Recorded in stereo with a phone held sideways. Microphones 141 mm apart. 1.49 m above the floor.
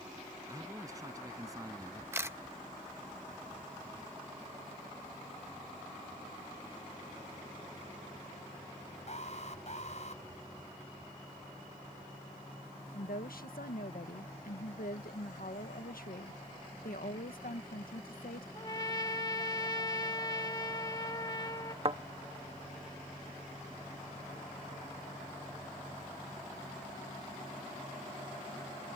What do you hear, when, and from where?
0.5 s a man speaking: 20° right (ahead or behind); by 2.0 s 25° right (ahead or behind)
2.1 s a camera shutter: 20° right (ahead or behind)
9.1 s an alarm: 55° left (ahead or behind)
12.9 s a woman speaking: 85° left
18.6 s a trumpet: 25° left (ahead or behind)
21.9 s a thud: 45° right (ahead or behind)